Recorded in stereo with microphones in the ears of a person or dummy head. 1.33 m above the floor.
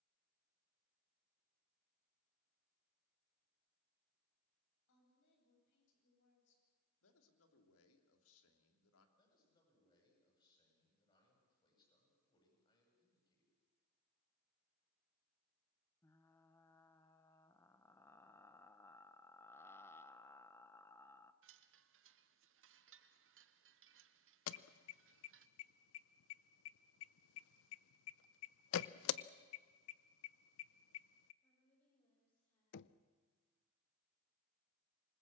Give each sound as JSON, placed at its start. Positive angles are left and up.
{"t": 4.9, "sound": "a woman speaking", "side_deg": 65, "distance_m": 8.5}
{"t": 7.0, "sound": "a man speaking", "side_deg": 75, "distance_m": 2.5}
{"t": 9.2, "sound": "a man speaking", "side_deg": 25, "distance_m": 9.0}
{"t": 16.0, "sound": "frying", "side_deg": 15, "distance_m": 0.9}
{"t": 21.4, "sound": "a chime", "side_deg": -60, "distance_m": 0.8}
{"t": 24.5, "sound": "an alarm", "side_deg": 80, "distance_m": 0.6}
{"t": 31.4, "sound": "a woman speaking", "side_deg": 30, "distance_m": 7.5}
{"t": 32.7, "sound": "knocking", "side_deg": 60, "distance_m": 0.5}